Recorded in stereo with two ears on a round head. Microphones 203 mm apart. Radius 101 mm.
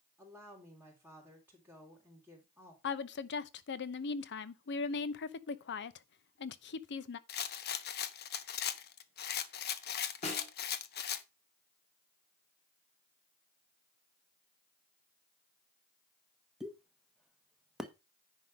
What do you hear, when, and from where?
0.2 s a woman speaking: 10° right (ahead or behind), 3.5 m
2.8 s a woman speaking: 50° left (ahead or behind), 0.8 m
7.3 s a rattle: 45° left (ahead or behind), 0.9 m
10.2 s a snare drum: 30° left (ahead or behind), 4.5 m
16.6 s a pop: centre (ahead or behind), 1.0 m